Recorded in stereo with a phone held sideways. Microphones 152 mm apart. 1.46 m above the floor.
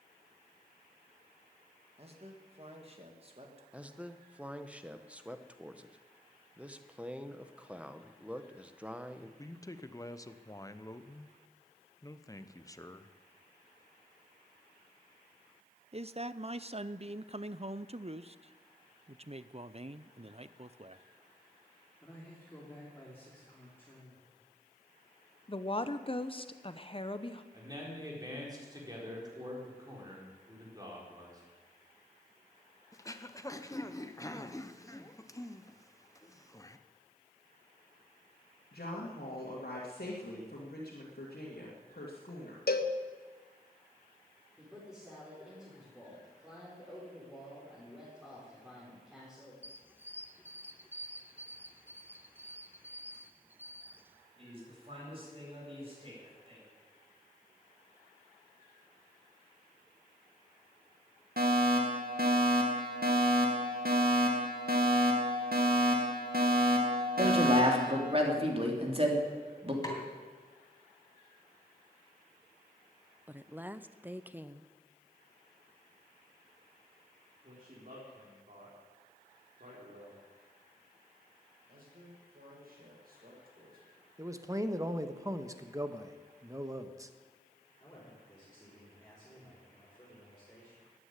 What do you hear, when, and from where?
2.0 s a man speaking: 40° right (ahead or behind), 2 m
3.7 s a man speaking: 5° right (ahead or behind), 1.0 m
9.4 s a man speaking: 20° left (ahead or behind), 0.8 m
15.9 s a man speaking: 40° right (ahead or behind), 0.5 m
22.0 s a man speaking: 10° left (ahead or behind), 3 m
25.5 s a woman speaking: 35° left (ahead or behind), 0.9 m
27.5 s a man speaking: 25° right (ahead or behind), 4.5 m
32.9 s throat clearing: 20° left (ahead or behind), 0.8 m
38.7 s a woman speaking: 80° left, 2.5 m
42.7 s a cowbell: 75° left (ahead or behind), 1.0 m
44.6 s a man speaking: centre (ahead or behind), 4.5 m
49.6 s a squeak: 15° right (ahead or behind), 0.5 m
54.4 s a man speaking: 40° right (ahead or behind), 9 m
61.4 s a fire alarm: 75° right (ahead or behind), 2.5 m
67.2 s a man speaking: 35° right (ahead or behind), 3 m
69.8 s a snare drum: 25° left (ahead or behind), 3 m
73.3 s a woman speaking: 10° right (ahead or behind), 0.6 m
77.4 s a man speaking: 55° right (ahead or behind), 4 m
81.7 s a man speaking: 70° right (ahead or behind), 6.5 m
84.2 s a man speaking: 20° right (ahead or behind), 1.1 m
87.8 s a man speaking: 25° left (ahead or behind), 4.5 m